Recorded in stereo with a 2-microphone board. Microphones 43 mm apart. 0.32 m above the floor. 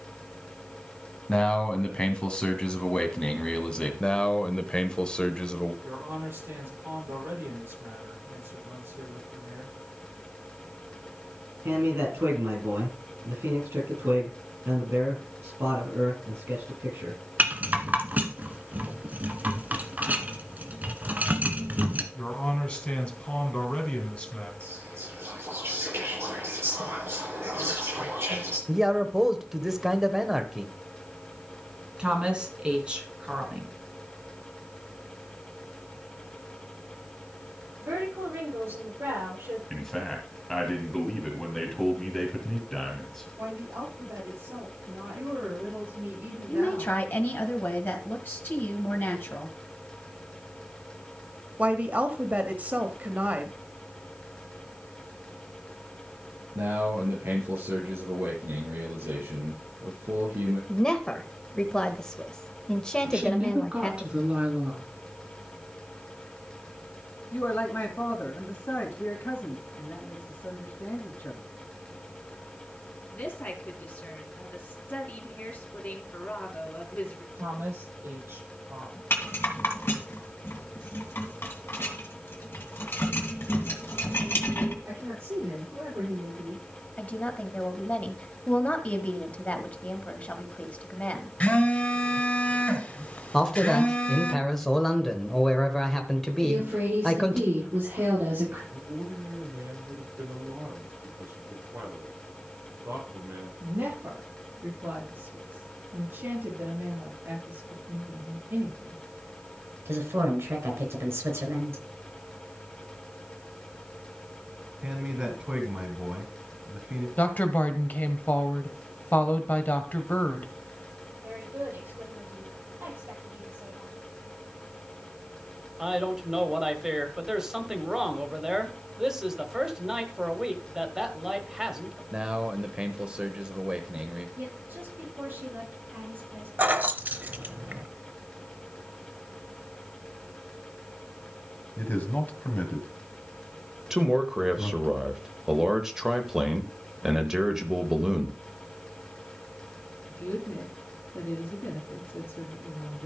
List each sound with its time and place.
1.3 s a man speaking: 25° left (ahead or behind), 1.9 m
4.0 s a man speaking: 25° left (ahead or behind), 0.9 m
5.8 s a man speaking: 65° right (ahead or behind), 8 m
11.7 s a man speaking: 80° right, 7 m
17.4 s a rattle: 45° right (ahead or behind), 1.1 m
22.1 s a man speaking: 25° left (ahead or behind), 3.5 m
24.6 s whispering: 70° right (ahead or behind), 7 m
28.7 s a man speaking: 10° right (ahead or behind), 1.0 m
32.0 s a woman speaking: 25° right (ahead or behind), 3.5 m
37.8 s a woman speaking: 70° right (ahead or behind), 7 m
39.7 s a man speaking: 10° left (ahead or behind), 2.5 m
43.4 s a woman speaking: 65° right (ahead or behind), 6.5 m
45.1 s a woman speaking: 60° right (ahead or behind), 6 m
46.5 s a woman speaking: 55° left (ahead or behind), 1.6 m
51.6 s a woman speaking: 35° right (ahead or behind), 1.2 m
56.5 s a man speaking: 80° right, 7.5 m
60.7 s a woman speaking: 20° left (ahead or behind), 0.9 m
63.0 s a woman speaking: 25° right (ahead or behind), 3.5 m
67.3 s a man speaking: 55° left (ahead or behind), 2.5 m
73.1 s a woman speaking: 35° left (ahead or behind), 3 m
77.3 s a woman speaking: 80° right, 8 m
79.1 s a rattle: 65° left (ahead or behind), 2.5 m
84.8 s a man speaking: 65° right (ahead or behind), 7.5 m
87.0 s a woman speaking: 35° left (ahead or behind), 1.6 m
91.4 s a phone buzzing: 35° left (ahead or behind), 1.9 m
93.3 s a man speaking: 10° left (ahead or behind), 1.4 m
96.4 s a woman speaking: 65° right (ahead or behind), 6.5 m
98.7 s a man speaking: 70° right (ahead or behind), 4.5 m
103.6 s a woman speaking: 55° right (ahead or behind), 6 m
109.8 s a woman speaking: 75° right (ahead or behind), 3.5 m
114.8 s a man speaking: 25° right (ahead or behind), 1.7 m
117.2 s a woman speaking: 40° left (ahead or behind), 1.3 m
121.2 s a woman speaking: 60° right (ahead or behind), 8.5 m
125.8 s a man speaking: 10° right (ahead or behind), 1.4 m
132.1 s a man speaking: 20° right (ahead or behind), 0.9 m
134.4 s a woman speaking: 55° right (ahead or behind), 5.5 m
136.6 s keys jangling: 45° right (ahead or behind), 0.7 m
141.8 s a man speaking: 45° left (ahead or behind), 2 m
143.9 s a man speaking: 10° right (ahead or behind), 1.0 m
150.1 s a woman speaking: 55° left (ahead or behind), 3 m